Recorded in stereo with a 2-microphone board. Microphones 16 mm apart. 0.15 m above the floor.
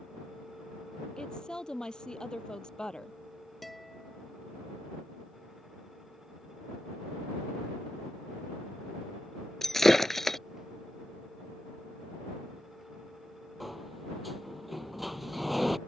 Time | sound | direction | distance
1.2 | a woman speaking | 65° left (ahead or behind) | ?
3.6 | a guitar | 5° left (ahead or behind) | ?
9.6 | breaking glass | 25° left (ahead or behind) | ?
13.6 | a sliding door | 5° right (ahead or behind) | ?